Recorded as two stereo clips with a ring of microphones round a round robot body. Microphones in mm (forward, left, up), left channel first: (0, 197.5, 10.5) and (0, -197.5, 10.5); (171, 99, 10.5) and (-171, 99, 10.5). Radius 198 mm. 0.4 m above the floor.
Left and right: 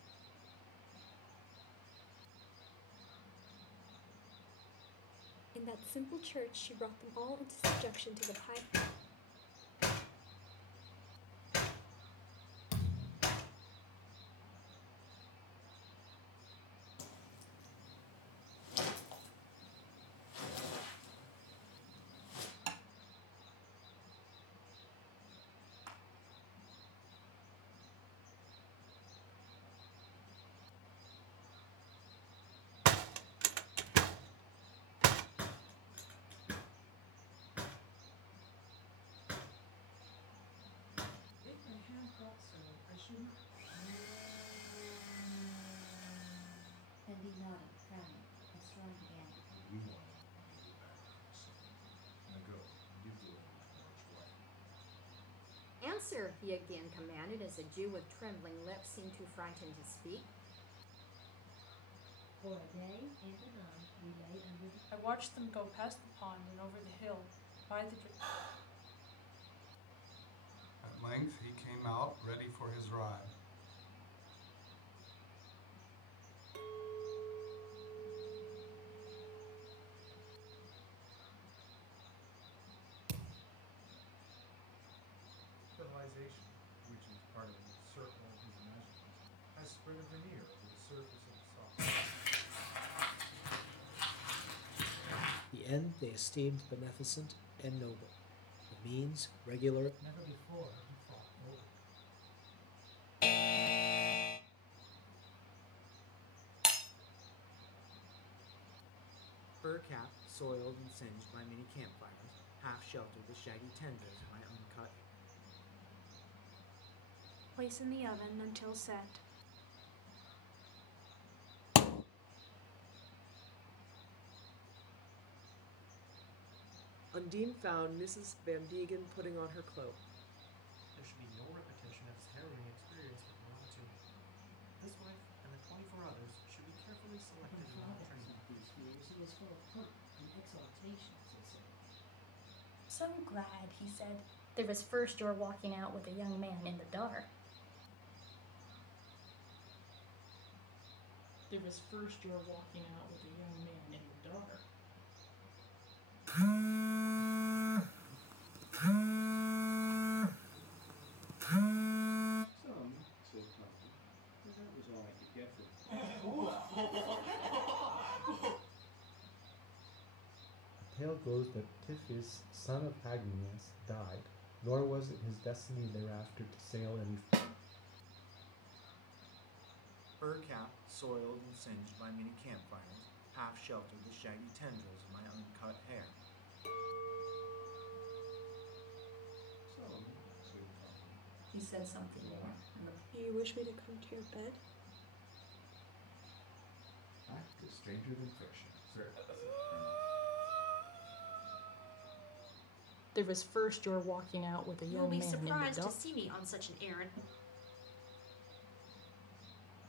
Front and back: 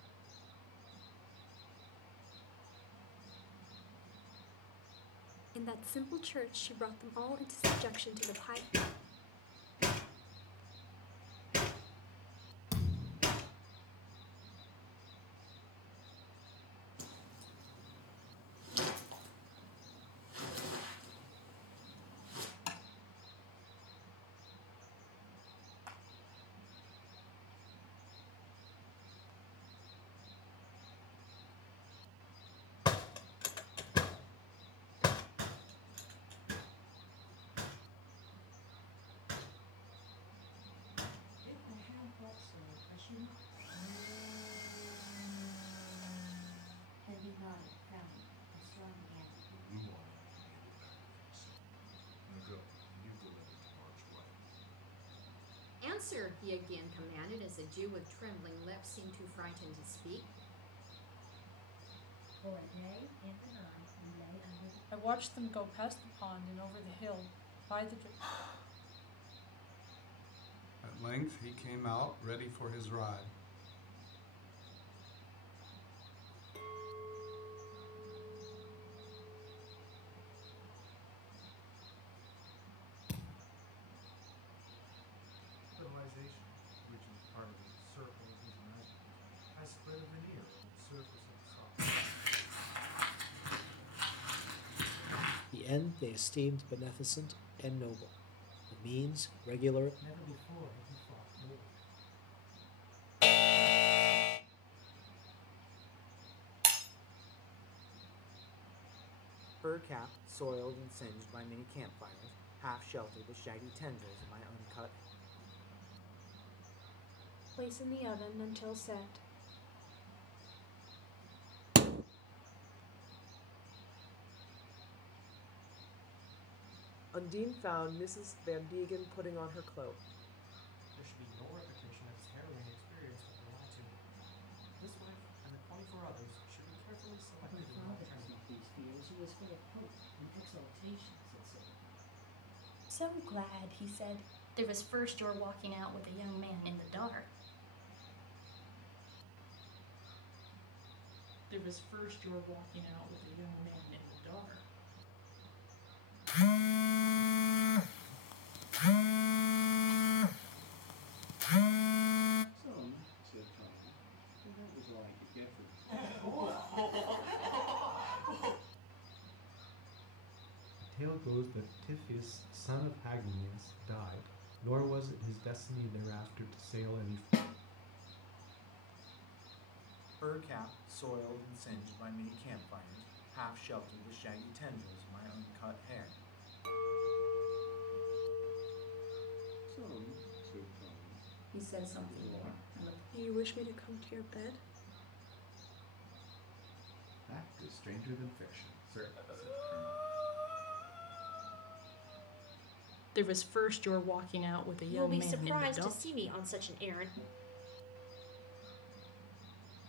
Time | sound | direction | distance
5.5 | a woman speaking | 25° left | 1.0 m
7.6 | a door slam | 115° left | 5.5 m
12.7 | a thud | 100° left | 4 m
17.0 | a whoosh | 130° left | 5 m
22.7 | tapping | 50° right | 1.9 m
25.9 | crushing | 145° right | 5.5 m
32.9 | a door slam | 75° right | 0.7 m
35.4 | a door slam | 175° right | 3.5 m
41.4 | a woman speaking | 155° left | 6.5 m
43.5 | a blender | 80° left | 2.5 m
47.1 | a woman speaking | 160° left | 2.5 m
49.5 | a man speaking | 150° left | 4 m
55.8 | a woman speaking | 170° right | 1.2 m
62.4 | a woman speaking | 170° right | 5.5 m
64.9 | a woman speaking | 75° left | 2.5 m
68.2 | breathing | 90° right | 3.5 m
70.8 | a man speaking | 70° left | 2.5 m
76.5 | a clink | 105° right | 3 m
83.1 | a thud | 95° right | 2 m
85.8 | a man speaking | 145° right | 2 m
91.8 | crumpling | 135° left | 5.5 m
95.5 | a man speaking | 50° left | 1.0 m
100.0 | a man speaking | 50° right | 3 m
103.2 | a buzzer | 20° left | 0.7 m
106.6 | breaking glass | straight behind | 3.5 m
109.6 | a man speaking | 105° left | 1.3 m
114.0 | whispering | 45° right | 2.5 m
117.6 | a woman speaking | 70° right | 1.1 m
121.8 | a thud | 120° left | 0.7 m
127.1 | a woman speaking | 70° right | 0.8 m
131.0 | a man speaking | 140° right | 3 m
137.4 | a man speaking | 140° left | 6.5 m
142.9 | a woman speaking | 110° left | 2.5 m
144.6 | a woman speaking | 175° right | 2.0 m
151.5 | a woman speaking | 165° left | 4.5 m
156.3 | a phone buzzing | 5° right | 0.7 m
162.6 | a man speaking | 150° left | 8 m
165.9 | laughter | 165° right | 3 m
170.8 | a man speaking | 170° left | 1.3 m
177.3 | a snare drum | 70° right | 1.4 m
180.2 | a man speaking | 50° right | 2.0 m
186.7 | a clink | 160° left | 2.5 m
189.7 | a man speaking | 95° left | 5 m
191.5 | a woman speaking | 130° right | 4.5 m
193.1 | a woman speaking | 30° right | 1.3 m
197.3 | a man speaking | 130° left | 5 m
199.0 | breathing | 90° right | 1.4 m
203.2 | a woman speaking | 15° left | 1.1 m
204.9 | a woman speaking | 120° left | 1.6 m
207.2 | a guitar | 135° right | 4 m